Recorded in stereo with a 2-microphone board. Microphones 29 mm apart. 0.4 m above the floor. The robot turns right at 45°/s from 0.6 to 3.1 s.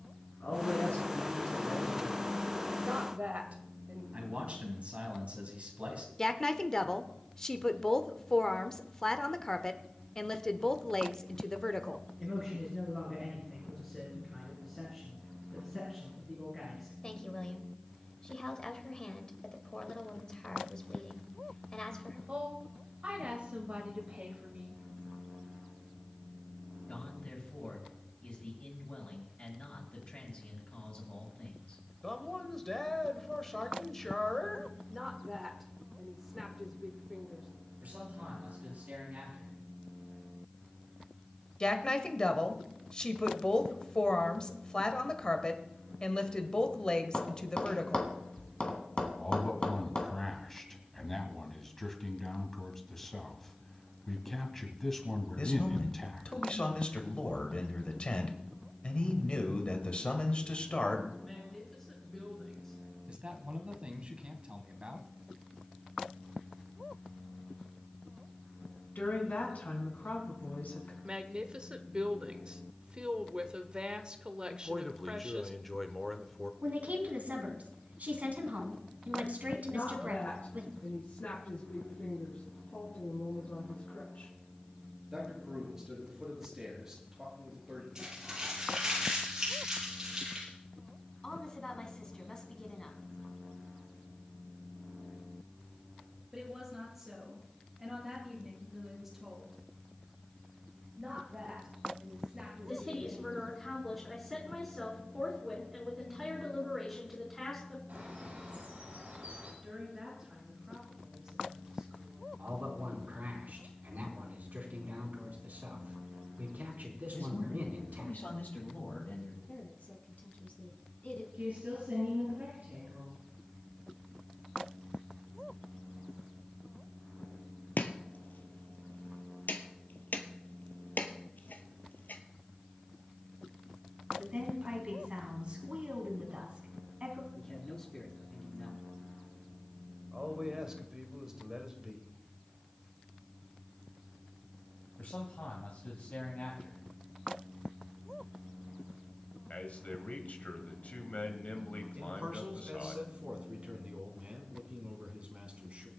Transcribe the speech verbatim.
Oh, yes. Not that. I watched him in silence as he spliced. Jackknifing double, she put both forearms flat on the carpet and lifted both legs into the vertical. Emotion is no longer anything but a certain kind of perception. The perception of the organics. Thank you, William. She held out her hand, but the poor little woman's heart was bleeding. And as for her... Oh, I'd ask somebody to pay for me. God, therefore, is the indwelling and not the transient cause of all things. Someone's dead, for certain sure. Not that. And he snapped his big fingers. For some time, I stood staring after him. Jackknifing double, she put both forearms flat on the carpet and lifted both legs into the vertical. All but one crashed, and that one is drifting down towards the south. We've captured this one we're this in moment, intact. Toby saw Mister Lord enter the tent, and he knew that the summons to start... Magnificent buildings. Is that one of the things you can't tell me about? During that time, the Cropper boys had... Magnificent buildings, filled with a vast collection of precious... Julie enjoyed more in the fort. When they came to the suburbs, she sent him home and went straight to Mister Brett with... And he snapped his big fingers, halting a moment on his crutch. Doctor Groom stood at the foot of the stairs, talking with Bertie. All this about my sister must be given up. But it was not so, and on that evening, Lily was told. Not that. And he snapped his... This hideous murder accomplished, I set myself forthwith and with entire deliberation to the task of... During that time, the Cropper boys had left the school. All but one crashed, and that one is drifting down towards the south. We've captured this, this one we're in intact. We saw Mister Lord and... Meredith said contemptuously, It... He's still singing in the rectangle. The thin piping sound squealed in the dusk. Echo... We have no spirit for thinking no. All we ask of people is to let us be. For some time, I stood staring after her. As they reached her, the two men nimbly climbed up the side. As set forth, returned the old man, looking over his master's shoulder.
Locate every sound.
0.4 s a man speaking: 110° left, 5.5 m; by 2.2 s straight behind, 5.5 m
2.8 s a woman speaking: 50° right (ahead or behind), 1.8 m; by 4.0 s 55° right (ahead or behind), 1.8 m
4.1 s a man speaking: 50° right (ahead or behind), 3.5 m
6.2 s a woman speaking: 20° left (ahead or behind), 0.9 m
12.2 s a man speaking: 10° right (ahead or behind), 6 m
17.0 s a woman speaking: 30° left (ahead or behind), 2 m
22.3 s a woman speaking: 45° right (ahead or behind), 2 m
26.9 s a man speaking: 45° left (ahead or behind), 7 m
32.0 s a man speaking: 10° left (ahead or behind), 1.6 m
34.9 s a woman speaking: centre (ahead or behind), 1.3 m
37.8 s a man speaking: 60° right (ahead or behind), 9 m
41.6 s a woman speaking: 25° left (ahead or behind), 1.5 m
47.1 s tapping: 30° left (ahead or behind), 2 m
49.2 s a man speaking: 15° left (ahead or behind), 2.5 m
55.4 s a man speaking: 40° left (ahead or behind), 2 m
61.2 s a woman speaking: 5° left (ahead or behind), 5 m
63.1 s a man speaking: 35° right (ahead or behind), 2 m
69.0 s a woman speaking: 70° left (ahead or behind), 4.5 m
71.0 s a woman speaking: 30° right (ahead or behind), 1.1 m
74.5 s a man speaking: 5° left (ahead or behind), 0.9 m
76.6 s a woman speaking: 60° right (ahead or behind), 3 m
79.7 s a woman speaking: 65° left (ahead or behind), 4.5 m
85.1 s a man speaking: 20° right (ahead or behind), 8 m
88.0 s crumpling: 30° right (ahead or behind), 9 m
91.2 s a woman speaking: 20° left (ahead or behind), 3 m
96.3 s a woman speaking: 15° right (ahead or behind), 7 m
101.0 s a woman speaking: 20° right (ahead or behind), 7.5 m
102.7 s a woman speaking: 10° left (ahead or behind), 4 m
107.9 s a bird: 55° right (ahead or behind), 8.5 m
109.6 s a woman speaking: 25° right (ahead or behind), 7 m
112.4 s a man speaking: 70° right (ahead or behind), 4 m
117.1 s a man speaking: 80° left, 8 m
119.5 s a woman speaking: 60° left (ahead or behind), 3.5 m
121.3 s a woman speaking: 70° right (ahead or behind), 9.5 m
127.8 s chopping: 75° left (ahead or behind), 1.4 m
134.2 s a woman speaking: 40° right (ahead or behind), 3 m
137.3 s a man speaking: 25° left (ahead or behind), 4.5 m
140.1 s a man speaking: 25° right (ahead or behind), 2 m
145.0 s a man speaking: 60° left (ahead or behind), 2.5 m
149.5 s a man speaking: 55° left (ahead or behind), 2 m
151.9 s a man speaking: 45° right (ahead or behind), 3 m